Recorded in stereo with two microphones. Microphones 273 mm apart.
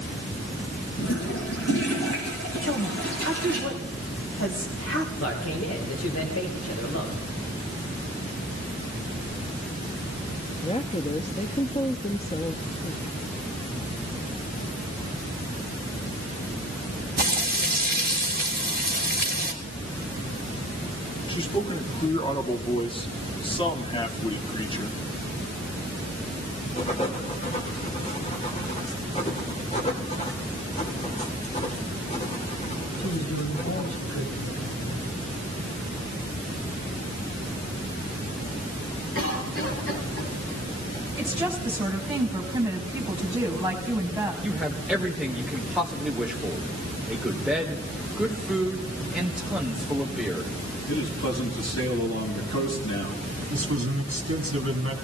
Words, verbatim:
Tell me, after what has Half-Lark came in, the two men faced each other alone. After this, they composed themselves too. She spoke in a clear, audible voice, some half-witted creature. It's just the sort of thing for primitive people to do, like you and Belle. You have everything you can possibly wish for. A good bed, good food, and tons full of beer. It is pleasant to sail along the coast now. This was an extensive and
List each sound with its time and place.
1.0 s a toilet flushing: 60° left (ahead or behind), 6 m
2.6 s a woman speaking: 60° left (ahead or behind), 4 m
5.2 s a man speaking: 60° left (ahead or behind), 3 m
10.6 s a woman speaking: 25° left (ahead or behind), 0.6 m
17.2 s frying: 35° right (ahead or behind), 2.5 m
21.3 s a man speaking: 20° left (ahead or behind), 1.6 m
26.8 s writing: 25° left (ahead or behind), 2 m
33.0 s a man speaking: 65° left (ahead or behind), 3.5 m
39.1 s a cough: 55° left (ahead or behind), 7 m
41.2 s a woman speaking: 10° right (ahead or behind), 4.5 m
44.4 s a man speaking: 5° right (ahead or behind), 2.5 m
50.9 s a man speaking: 75° left (ahead or behind), 5 m
53.5 s a man speaking: 55° right (ahead or behind), 1.5 m